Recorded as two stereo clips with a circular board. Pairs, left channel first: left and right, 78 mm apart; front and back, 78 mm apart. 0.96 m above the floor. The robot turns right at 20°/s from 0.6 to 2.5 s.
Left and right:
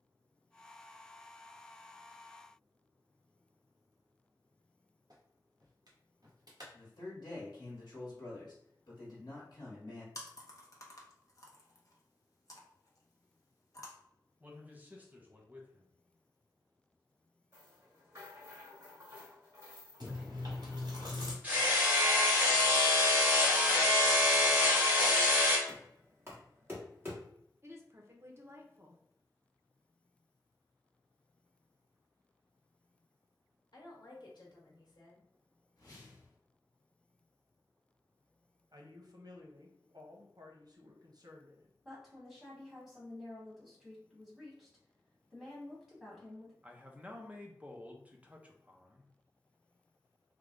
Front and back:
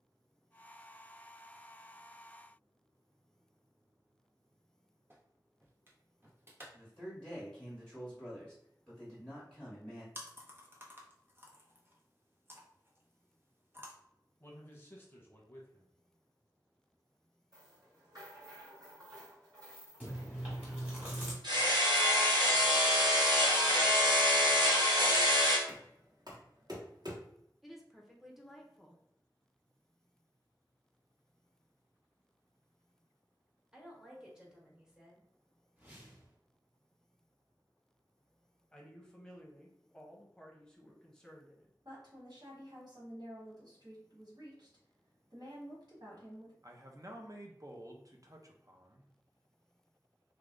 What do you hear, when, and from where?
5.1 s a clap: 120° right, 0.9 m
6.7 s a man speaking: 90° left, 1.2 m
10.2 s chewing: 125° left, 0.7 m
14.4 s a man speaking: 40° right, 0.9 m
17.5 s a rattle: 145° right, 1.9 m
20.0 s chewing: 115° right, 1.8 m
21.4 s hammering: 160° right, 0.9 m
25.7 s knocking: 150° right, 1.2 m
27.6 s a woman speaking: 95° right, 0.7 m
33.7 s a woman speaking: 100° left, 1.2 m
35.8 s a whoosh: 110° left, 1.2 m
38.7 s a man speaking: 80° right, 0.8 m
41.9 s a woman speaking: 170° right, 1.5 m
46.6 s a man speaking: 160° right, 0.6 m